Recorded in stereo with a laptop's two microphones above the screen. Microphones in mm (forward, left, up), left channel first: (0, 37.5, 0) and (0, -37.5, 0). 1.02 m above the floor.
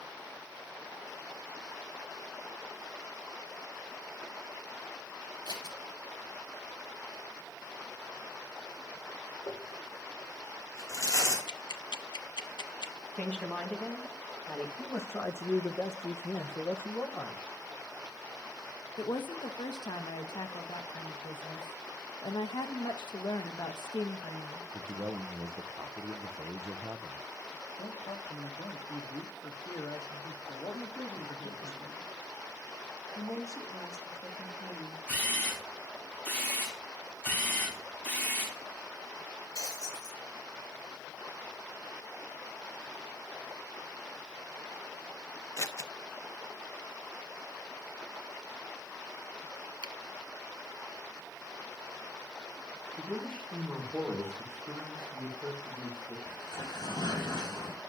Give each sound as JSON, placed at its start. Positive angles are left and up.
{"t": 5.5, "sound": "scissors", "side_deg": 70, "distance_m": 2.5}
{"t": 9.5, "sound": "crumpling", "side_deg": 50, "distance_m": 3.0}
{"t": 11.5, "sound": "ticking", "side_deg": 80, "distance_m": 0.7}
{"t": 13.1, "sound": "a woman speaking", "side_deg": 15, "distance_m": 1.5}
{"t": 14.8, "sound": "a man speaking", "side_deg": 35, "distance_m": 1.1}
{"t": 19.0, "sound": "a woman speaking", "side_deg": 70, "distance_m": 1.0}
{"t": 24.7, "sound": "a man speaking", "side_deg": -40, "distance_m": 0.5}
{"t": 27.8, "sound": "a man speaking", "side_deg": 70, "distance_m": 1.7}
{"t": 30.7, "sound": "a woman speaking", "side_deg": 55, "distance_m": 2.0}
{"t": 35.1, "sound": "a camera shutter", "side_deg": 15, "distance_m": 4.5}
{"t": 39.5, "sound": "breaking glass", "side_deg": 45, "distance_m": 6.5}
{"t": 45.6, "sound": "scissors", "side_deg": 40, "distance_m": 0.6}
{"t": 49.8, "sound": "a finger snap", "side_deg": -75, "distance_m": 0.5}
{"t": 53.0, "sound": "a man speaking", "side_deg": 5, "distance_m": 4.5}
{"t": 56.2, "sound": "tearing paper", "side_deg": 65, "distance_m": 7.0}